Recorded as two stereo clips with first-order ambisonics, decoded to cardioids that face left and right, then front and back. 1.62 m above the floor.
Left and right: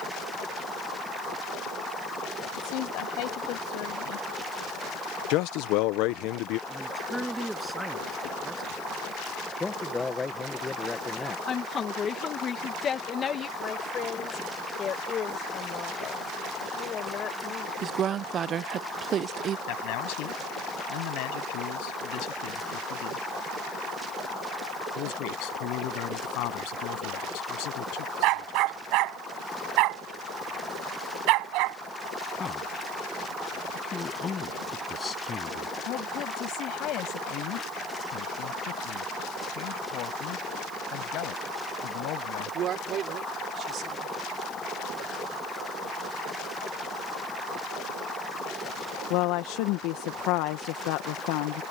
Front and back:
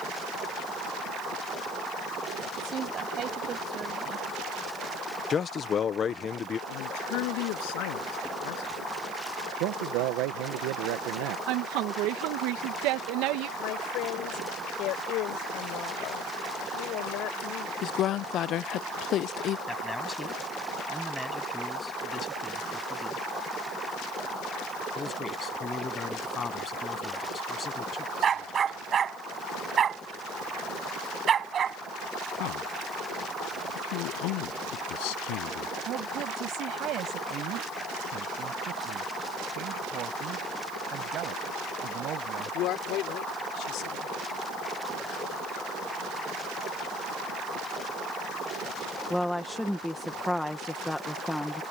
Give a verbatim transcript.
Seems that height of absurdity. Just as well write him to be an eternity of silence. Just as well write him to be a director next. I'm hungry, hungry to death, and now you... My friends, there is a motto. You are not me. His grandfather had placed a... Half an hour's heat, and the magic tools disappear with the deed. Those Greeks, who we regarded the fathers of mathematics, were simply children. Oh. You only put the skin. How good to see Hyacinth, are you? Important and delicate of movement. You are quite right, she said. Well, I shouldn't be surprised if that were found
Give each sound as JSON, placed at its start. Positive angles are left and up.
{"t": 2.6, "sound": "a woman speaking", "azimuth_deg": 120}
{"t": 5.3, "sound": "a man speaking", "azimuth_deg": 65}
{"t": 6.7, "sound": "a man speaking", "azimuth_deg": -5}
{"t": 9.6, "sound": "a man speaking", "azimuth_deg": 170}
{"t": 11.5, "sound": "a woman speaking", "azimuth_deg": 155}
{"t": 13.6, "sound": "a woman speaking", "azimuth_deg": 30}
{"t": 17.8, "sound": "a woman speaking", "azimuth_deg": -40}
{"t": 19.7, "sound": "a man speaking", "azimuth_deg": 85}
{"t": 24.9, "sound": "a man speaking", "azimuth_deg": 70}
{"t": 28.2, "sound": "a dog barking", "azimuth_deg": -115}
{"t": 32.4, "sound": "a man speaking", "azimuth_deg": 20}
{"t": 35.8, "sound": "a woman speaking", "azimuth_deg": 135}
{"t": 37.3, "sound": "a man speaking", "azimuth_deg": 130}
{"t": 42.5, "sound": "a man speaking", "azimuth_deg": -40}
{"t": 49.1, "sound": "a woman speaking", "azimuth_deg": 85}